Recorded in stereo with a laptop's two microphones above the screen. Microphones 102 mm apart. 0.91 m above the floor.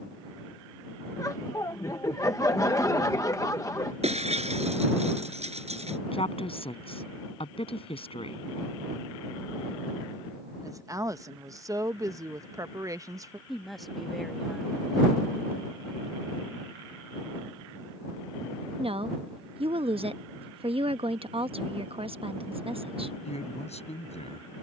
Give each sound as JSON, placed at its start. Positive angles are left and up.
{"t": 1.2, "sound": "laughter", "side_deg": 30}
{"t": 4.0, "sound": "breaking glass", "side_deg": -85}
{"t": 6.1, "sound": "a woman speaking", "side_deg": 60}
{"t": 10.6, "sound": "a woman speaking", "side_deg": -30}
{"t": 13.5, "sound": "a woman speaking", "side_deg": 0}
{"t": 18.8, "sound": "a woman speaking", "side_deg": -60}
{"t": 23.2, "sound": "a man speaking", "side_deg": 85}